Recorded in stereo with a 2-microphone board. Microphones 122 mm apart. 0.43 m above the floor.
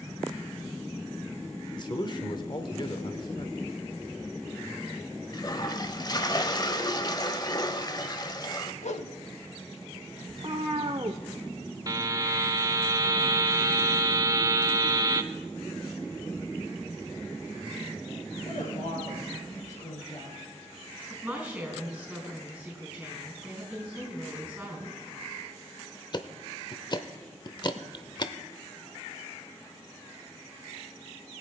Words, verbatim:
solution was altogether unexpected. My share in discovering the secret channel, they have been singularly silent.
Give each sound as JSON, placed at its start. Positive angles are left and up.
{"t": 1.8, "sound": "a man speaking", "side_deg": 40, "distance_m": 1.0}
{"t": 5.3, "sound": "a toilet flushing", "side_deg": 35, "distance_m": 0.7}
{"t": 8.8, "sound": "a whoosh", "side_deg": 70, "distance_m": 0.6}
{"t": 10.3, "sound": "a cat meowing", "side_deg": -40, "distance_m": 1.1}
{"t": 11.9, "sound": "a buzzer", "side_deg": -30, "distance_m": 0.6}
{"t": 18.4, "sound": "a woman speaking", "side_deg": 75, "distance_m": 4.0}
{"t": 21.1, "sound": "a woman speaking", "side_deg": -10, "distance_m": 4.5}
{"t": 26.1, "sound": "ticking", "side_deg": 40, "distance_m": 0.7}